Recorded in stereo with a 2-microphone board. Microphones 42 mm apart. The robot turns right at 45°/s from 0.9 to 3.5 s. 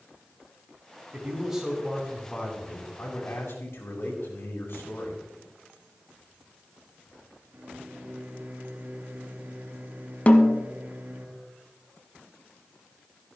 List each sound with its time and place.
1.1 s a man speaking: 30° right, 3.5 m; by 5.2 s 75° left, 3.5 m
7.5 s a microwave: 60° right (ahead or behind), 4 m
10.3 s a snare drum: 35° left (ahead or behind), 0.9 m